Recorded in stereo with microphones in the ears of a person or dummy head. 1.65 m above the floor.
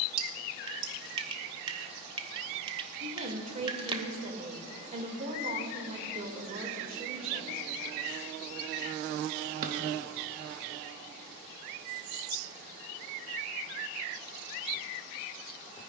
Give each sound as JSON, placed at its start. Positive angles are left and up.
{"t": 0.2, "sound": "dripping", "side_deg": -30, "distance_m": 1.3}
{"t": 3.0, "sound": "a woman speaking", "side_deg": -40, "distance_m": 2.5}
{"t": 9.6, "sound": "a drawer", "side_deg": -45, "distance_m": 1.3}